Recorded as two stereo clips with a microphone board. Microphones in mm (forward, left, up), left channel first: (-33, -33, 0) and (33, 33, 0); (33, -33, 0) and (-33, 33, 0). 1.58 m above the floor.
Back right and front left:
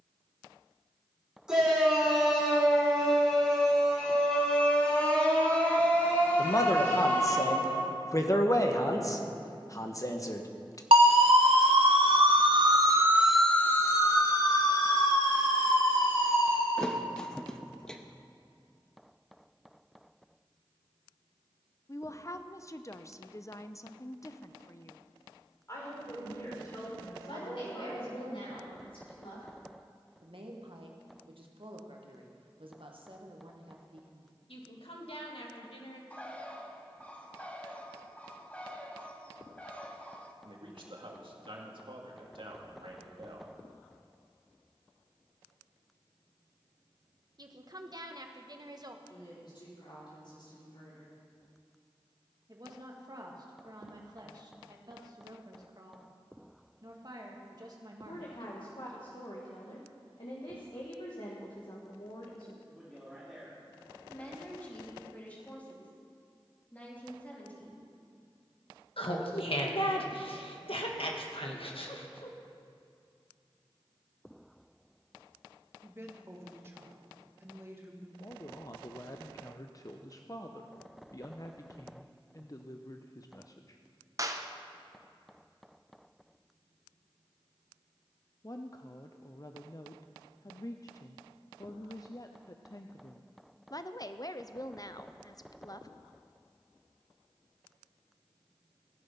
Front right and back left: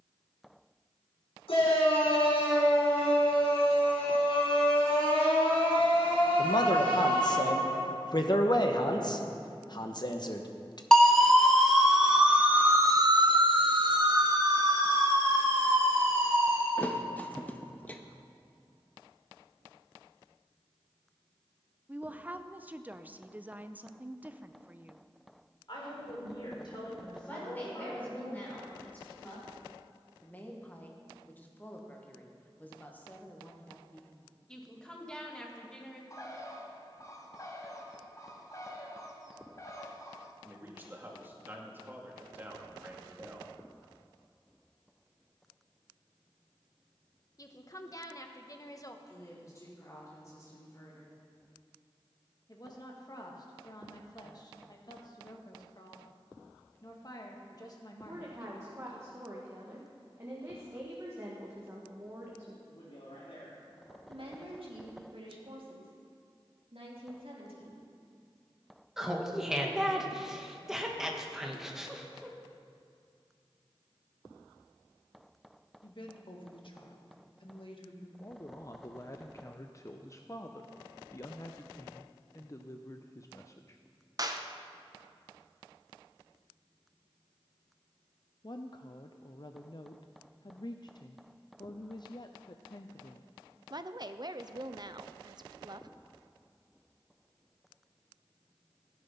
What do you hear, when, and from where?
1.5 s a shout: 40° right, 5 m; by 7.4 s 70° right, 6 m
6.4 s a man speaking: 85° right, 1.2 m
10.9 s a siren: 40° left, 2.5 m; by 16.6 s 165° right, 4 m
16.8 s a thud: 70° right, 0.8 m
21.9 s a woman speaking: 165° right, 0.6 m
25.7 s a woman speaking: 80° right, 4.5 m
27.3 s a woman speaking: 120° right, 6 m
30.2 s a woman speaking: 25° left, 1.8 m
34.5 s a woman speaking: 125° right, 2 m
36.1 s a bird: 70° right, 1.1 m
40.4 s a man speaking: 65° left, 2 m
47.4 s a woman speaking: 5° left, 1.2 m
49.1 s a woman speaking: 100° right, 5 m
52.5 s a woman speaking: straight ahead, 2.0 m
58.1 s a woman speaking: 165° right, 1.6 m
62.7 s a man speaking: 45° right, 3 m
64.1 s a woman speaking: 150° left, 3 m
69.0 s laughter: 140° right, 1.6 m
75.8 s a woman speaking: 20° right, 1.8 m
78.2 s a man speaking: 95° right, 0.6 m
84.2 s a clap: 90° left, 0.9 m
88.4 s a woman speaking: 85° right, 0.5 m
93.7 s a woman speaking: 175° left, 0.6 m